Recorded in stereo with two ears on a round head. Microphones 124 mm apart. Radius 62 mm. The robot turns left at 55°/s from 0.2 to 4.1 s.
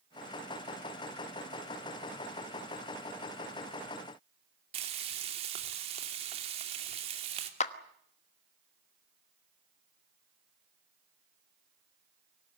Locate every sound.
4.7 s frying: 45° right (ahead or behind), 2.5 m
7.6 s a clap: 50° left (ahead or behind), 1.2 m